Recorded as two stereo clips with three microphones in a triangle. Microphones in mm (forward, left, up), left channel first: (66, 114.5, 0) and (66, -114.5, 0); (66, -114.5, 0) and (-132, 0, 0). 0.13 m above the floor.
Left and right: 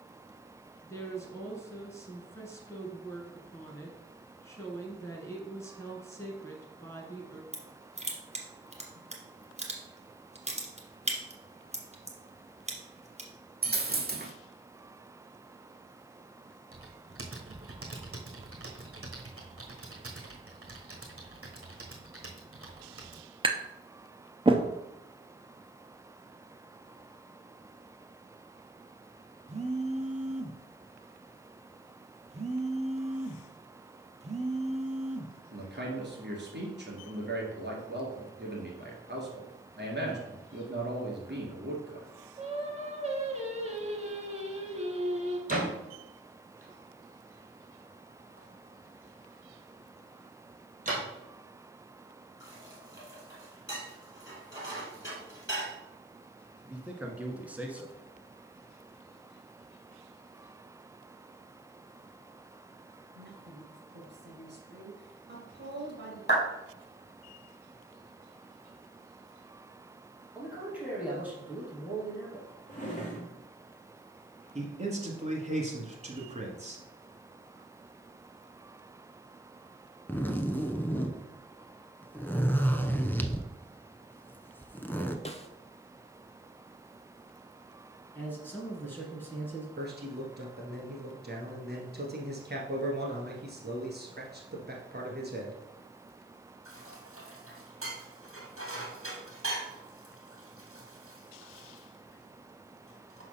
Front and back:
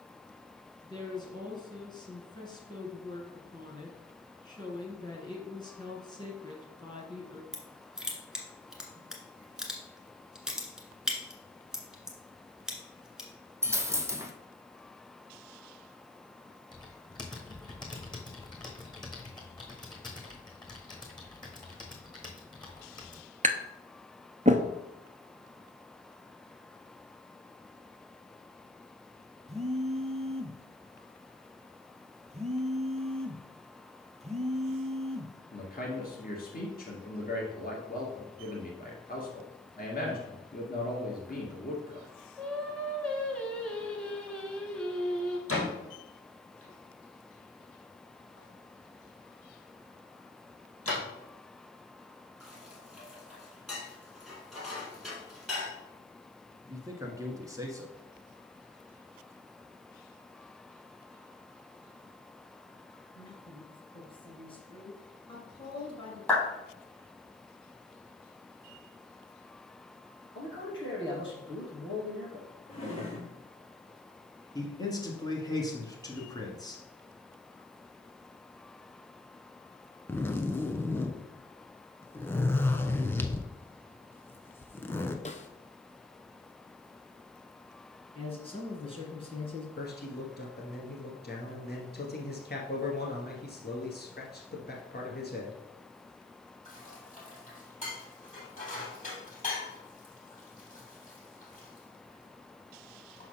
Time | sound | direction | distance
0.8 | a woman speaking | 20° left | 1.6 m
7.5 | crushing | 125° right | 1.4 m
13.6 | a dropped coin | 130° right | 0.8 m
16.7 | typing on a keyboard | 105° right | 1.5 m
23.4 | tapping | 155° right | 0.6 m
29.5 | a phone buzzing | 150° right | 0.8 m
35.5 | a man speaking | 70° right | 2 m
42.4 | singing | 110° right | 1.2 m
45.5 | a door slam | 35° right | 3 m
52.4 | dishes clattering | 60° left | 2.5 m
56.6 | a man speaking | 165° right | 1.1 m
63.1 | a woman speaking | 90° right | 2.5 m
66.3 | a clap | 50° left | 3 m
70.3 | a man speaking | 5° right | 3 m
72.7 | a drawer | 30° left | 2 m
74.5 | a man speaking | 85° right | 1.5 m
80.1 | a zipper | 25° left | 0.6 m
85.2 | a snare drum | 25° left | 0.7 m
88.2 | a man speaking | 15° left | 1.9 m
89.8 | a man speaking | 60° right | 1.8 m
96.7 | dishes clattering | 85° right | 2.5 m